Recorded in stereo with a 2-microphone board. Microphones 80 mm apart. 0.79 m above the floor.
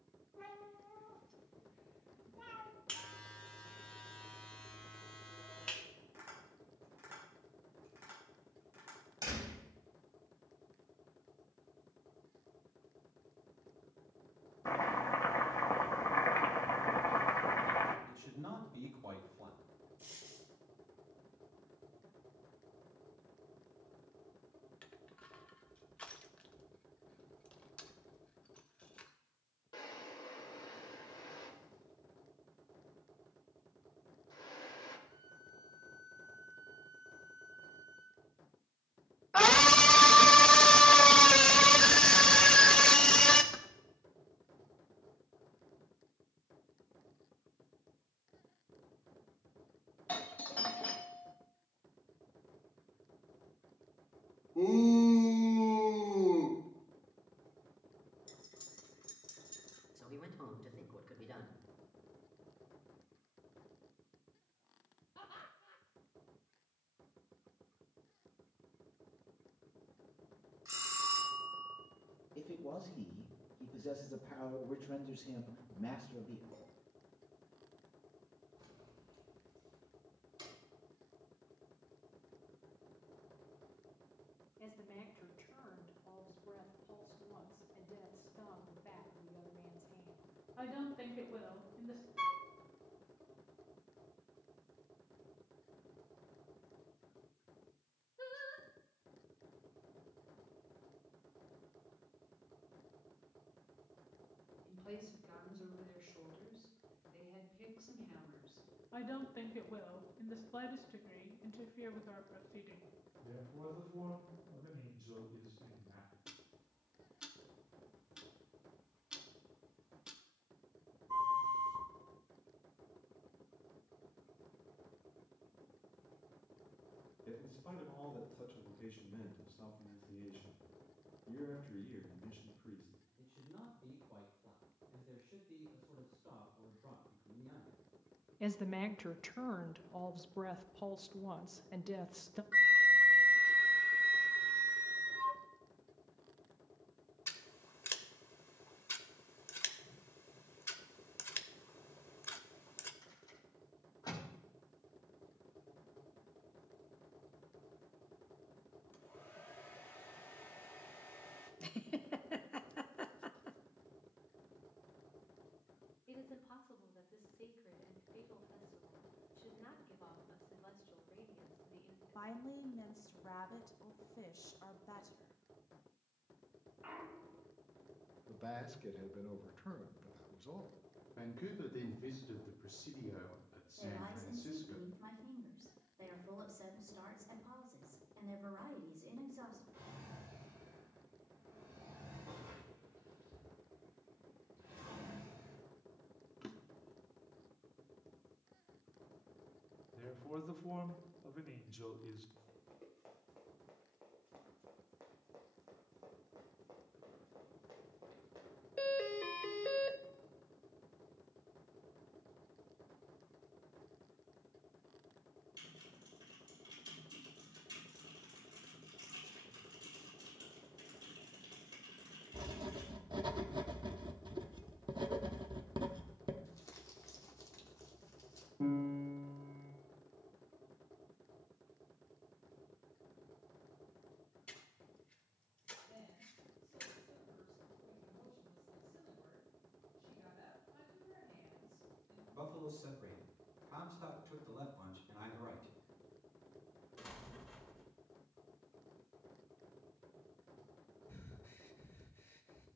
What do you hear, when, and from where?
0.4 s a cat meowing: 10° left (ahead or behind), 4 m; by 2.7 s 10° right (ahead or behind), 2.5 m
2.9 s a buzzer: 15° left (ahead or behind), 1.6 m
6.1 s tapping: 35° right (ahead or behind), 5.5 m
9.2 s a door slam: 60° right (ahead or behind), 3.5 m
14.7 s chopping: 40° left (ahead or behind), 1.1 m
18.1 s a man speaking: 55° right (ahead or behind), 3.5 m
20.0 s a dropped coin: 30° right (ahead or behind), 6.5 m
24.8 s crushing: 15° left (ahead or behind), 0.8 m
29.7 s a drawer: 65° left (ahead or behind), 1.3 m
35.1 s a violin: 85° right, 7 m
39.3 s a scream: 15° left (ahead or behind), 0.7 m
43.5 s keys jangling: 5° left (ahead or behind), 0.6 m
50.1 s a doorbell: 20° left (ahead or behind), 0.8 m
54.5 s a shout: 40° left (ahead or behind), 2.5 m
58.3 s cutlery clinking: 80° left, 1.2 m
60.0 s a man speaking: centre (ahead or behind), 2.5 m
65.2 s laughter: 55° left (ahead or behind), 1.4 m
70.7 s a bell: 45° right (ahead or behind), 2 m
72.3 s a man speaking: 30° left (ahead or behind), 1.4 m
76.5 s a clink: 35° right (ahead or behind), 4.5 m
78.6 s keys jangling: 85° right, 5 m
84.6 s a woman speaking: 30° left (ahead or behind), 1.7 m
90.6 s a woman speaking: 5° right (ahead or behind), 2.5 m
92.2 s a flute: 10° right (ahead or behind), 0.8 m
98.2 s singing: 55° left (ahead or behind), 1.8 m
104.7 s a woman speaking: 20° right (ahead or behind), 6 m
108.9 s a woman speaking: 35° left (ahead or behind), 1.3 m
113.2 s a man speaking: 75° right (ahead or behind), 3.5 m
116.3 s ticking: 10° right (ahead or behind), 1.2 m
121.1 s a flute: 60° right (ahead or behind), 3 m
127.2 s a man speaking: 20° left (ahead or behind), 4.5 m
133.2 s a man speaking: 30° right (ahead or behind), 3.5 m
138.4 s a woman speaking: centre (ahead or behind), 0.5 m
142.5 s a flute: 20° right (ahead or behind), 0.7 m
147.3 s scissors: 30° left (ahead or behind), 0.6 m
153.0 s a rattle: 55° left (ahead or behind), 3.5 m
158.9 s a hair dryer: 30° left (ahead or behind), 1.0 m
161.6 s a giggle: 15° left (ahead or behind), 0.5 m
166.1 s a woman speaking: 30° left (ahead or behind), 2.5 m
172.2 s a woman speaking: 45° left (ahead or behind), 0.8 m
176.8 s a clunk: 25° right (ahead or behind), 1.6 m
178.3 s a man speaking: 5° right (ahead or behind), 1.1 m
181.2 s a man speaking: 40° left (ahead or behind), 1.6 m
183.8 s a woman speaking: 55° right (ahead or behind), 3 m
189.7 s a drawer: 35° right (ahead or behind), 7 m
196.4 s a drawer: centre (ahead or behind), 1.0 m
199.9 s a man speaking: 5° left (ahead or behind), 1.5 m
202.4 s running footsteps: 5° left (ahead or behind), 4 m; by 208.6 s 80° right, 4.5 m
208.8 s a doorbell: 20° left (ahead or behind), 0.8 m
215.6 s typing on a keyboard: 75° right (ahead or behind), 4 m
222.3 s writing: 80° right, 0.7 m
226.4 s crumpling: 45° left (ahead or behind), 1.4 m
228.6 s a piano: 65° right (ahead or behind), 3 m
234.5 s breathing: 15° left (ahead or behind), 3.5 m
235.8 s a woman speaking: 50° right (ahead or behind), 6 m
242.3 s a man speaking: 45° right (ahead or behind), 7 m
247.0 s an explosion: 5° left (ahead or behind), 3 m
251.1 s breathing: 30° left (ahead or behind), 0.8 m